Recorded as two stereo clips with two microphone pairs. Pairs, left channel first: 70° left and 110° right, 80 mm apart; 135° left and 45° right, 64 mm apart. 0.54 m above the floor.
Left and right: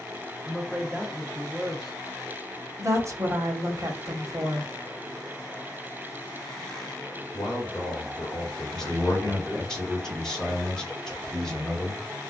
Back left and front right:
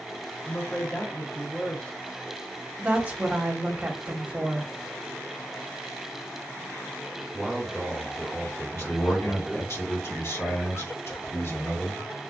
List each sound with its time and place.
0.5 s a woman speaking: 170° left, 0.7 m
2.8 s a woman speaking: 105° right, 1.1 m
7.3 s a man speaking: 45° left, 1.1 m
8.7 s a man speaking: 150° left, 1.7 m